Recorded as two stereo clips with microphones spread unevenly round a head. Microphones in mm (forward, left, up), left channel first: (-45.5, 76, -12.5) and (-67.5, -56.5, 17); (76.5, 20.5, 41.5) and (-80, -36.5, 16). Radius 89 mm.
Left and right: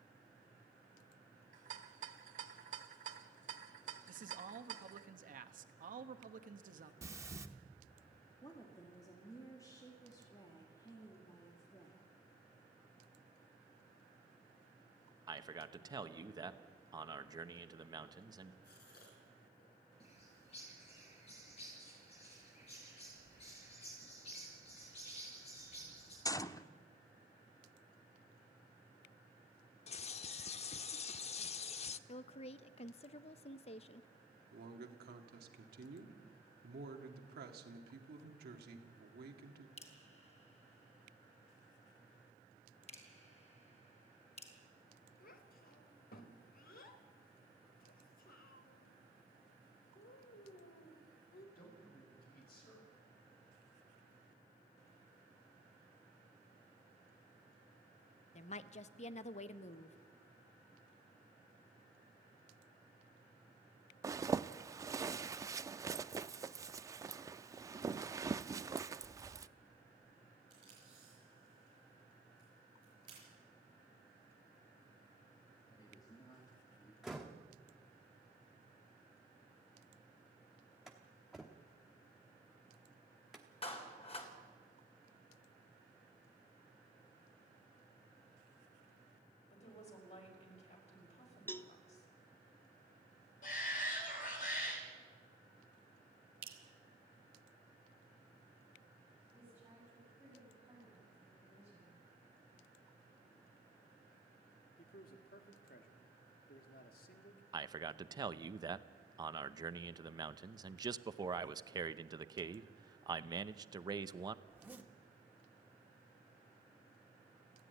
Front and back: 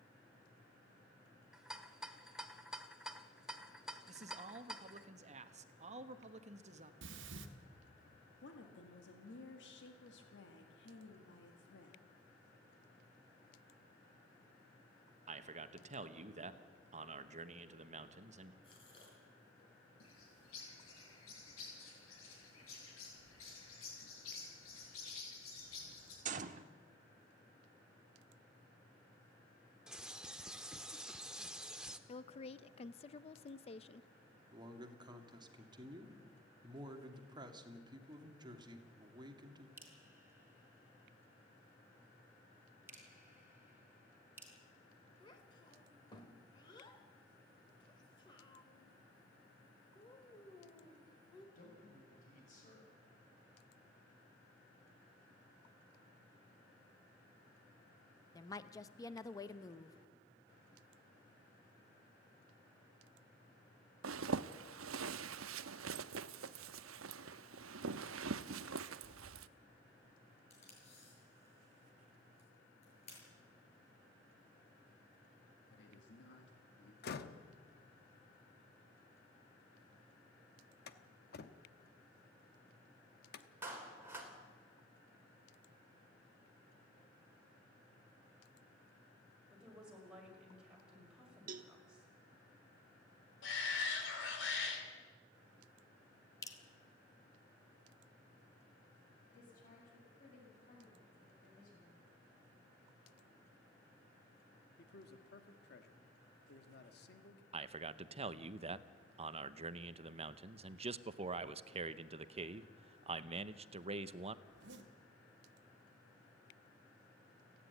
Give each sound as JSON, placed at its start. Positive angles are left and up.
{"t": 1.5, "sound": "a rattle", "azimuth_deg": -70, "distance_m": 1.1}
{"t": 4.1, "sound": "a man speaking", "azimuth_deg": -120, "distance_m": 1.3}
{"t": 7.0, "sound": "breathing", "azimuth_deg": -170, "distance_m": 1.5}
{"t": 8.4, "sound": "a woman speaking", "azimuth_deg": 15, "distance_m": 2.0}
{"t": 15.3, "sound": "a man speaking", "azimuth_deg": -165, "distance_m": 1.3}
{"t": 18.6, "sound": "a gasp", "azimuth_deg": 80, "distance_m": 5.0}
{"t": 20.0, "sound": "a bird", "azimuth_deg": 20, "distance_m": 7.0}
{"t": 26.2, "sound": "a gunshot", "azimuth_deg": 150, "distance_m": 0.8}
{"t": 29.9, "sound": "a bird", "azimuth_deg": 105, "distance_m": 0.6}
{"t": 32.1, "sound": "a woman speaking", "azimuth_deg": 75, "distance_m": 0.6}
{"t": 34.5, "sound": "a man speaking", "azimuth_deg": -95, "distance_m": 2.0}
{"t": 39.8, "sound": "dripping", "azimuth_deg": 120, "distance_m": 3.5}
{"t": 45.2, "sound": "a child speaking", "azimuth_deg": 85, "distance_m": 2.5}
{"t": 51.5, "sound": "a man speaking", "azimuth_deg": 70, "distance_m": 7.0}
{"t": 58.4, "sound": "a woman speaking", "azimuth_deg": 95, "distance_m": 0.9}
{"t": 64.0, "sound": "a zipper", "azimuth_deg": -155, "distance_m": 0.5}
{"t": 70.5, "sound": "tape being pulled", "azimuth_deg": -30, "distance_m": 7.5}
{"t": 75.7, "sound": "a man speaking", "azimuth_deg": 20, "distance_m": 2.0}
{"t": 77.0, "sound": "a door slam", "azimuth_deg": -10, "distance_m": 0.9}
{"t": 83.6, "sound": "a clap", "azimuth_deg": 125, "distance_m": 3.0}
{"t": 89.5, "sound": "a woman speaking", "azimuth_deg": 115, "distance_m": 5.5}
{"t": 91.5, "sound": "a cowbell", "azimuth_deg": 155, "distance_m": 1.0}
{"t": 93.4, "sound": "a shout", "azimuth_deg": 45, "distance_m": 4.0}
{"t": 96.4, "sound": "dripping", "azimuth_deg": -50, "distance_m": 1.7}
{"t": 99.3, "sound": "a woman speaking", "azimuth_deg": -20, "distance_m": 7.0}
{"t": 104.8, "sound": "a man speaking", "azimuth_deg": 55, "distance_m": 1.4}
{"t": 107.5, "sound": "a man speaking", "azimuth_deg": -160, "distance_m": 0.8}
{"t": 114.5, "sound": "a zipper", "azimuth_deg": 180, "distance_m": 1.6}